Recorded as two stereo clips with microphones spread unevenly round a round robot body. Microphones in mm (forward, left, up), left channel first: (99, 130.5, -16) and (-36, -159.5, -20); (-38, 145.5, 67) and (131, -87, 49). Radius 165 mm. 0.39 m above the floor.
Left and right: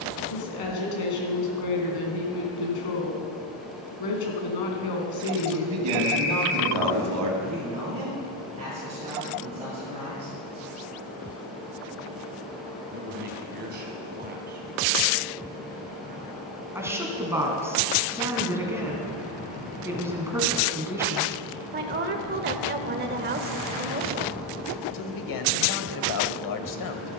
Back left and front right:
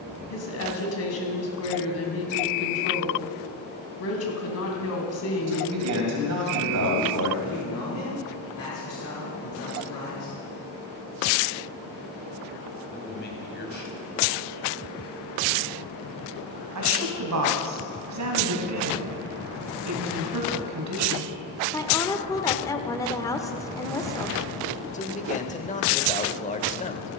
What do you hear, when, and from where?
0.3 s a woman speaking: 90° left, 3 m
5.5 s a man speaking: 85° right, 2.5 m
7.4 s a man speaking: 175° left, 5.5 m
12.9 s a man speaking: 175° right, 2.5 m
16.8 s a woman speaking: 35° right, 2.5 m
21.7 s a woman speaking: 155° right, 1.0 m
24.9 s a man speaking: 60° left, 1.4 m